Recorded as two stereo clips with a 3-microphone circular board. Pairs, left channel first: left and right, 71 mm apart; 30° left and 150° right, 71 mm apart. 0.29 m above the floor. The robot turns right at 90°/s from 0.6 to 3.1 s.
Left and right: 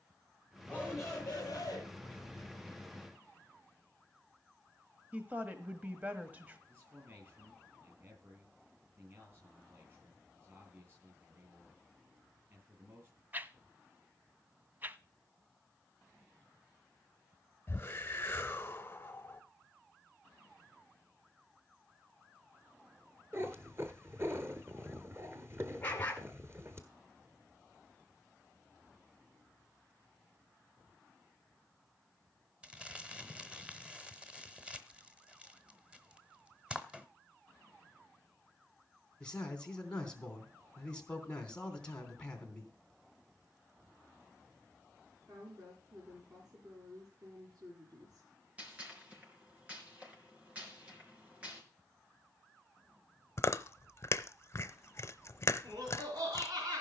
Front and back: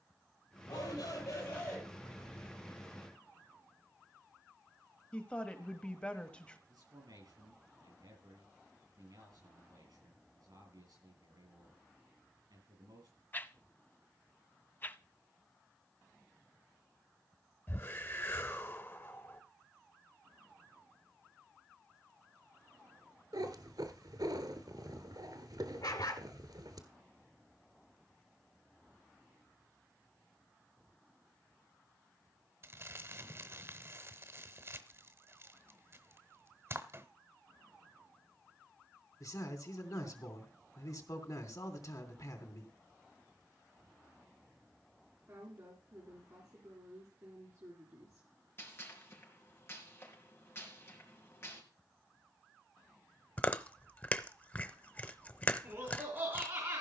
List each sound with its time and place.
0.7 s a shout: 15° left, 7.5 m; by 1.8 s 120° left, 7.5 m
5.1 s a woman speaking: 35° right, 1.2 m
6.7 s a man speaking: 135° right, 7.5 m
13.3 s a whoosh: 30° right, 0.6 m
17.7 s a whoosh: 55° left, 1.2 m
23.3 s a cat meowing: 140° right, 1.4 m
25.8 s a dog barking: 25° left, 2 m
32.6 s crumpling: 155° right, 1.2 m
39.2 s a man speaking: 15° left, 3 m
45.3 s a woman speaking: 110° right, 3.5 m
48.6 s a gunshot: 20° right, 4.5 m
53.4 s chewing: 80° left, 0.7 m
55.6 s laughter: 110° right, 4.5 m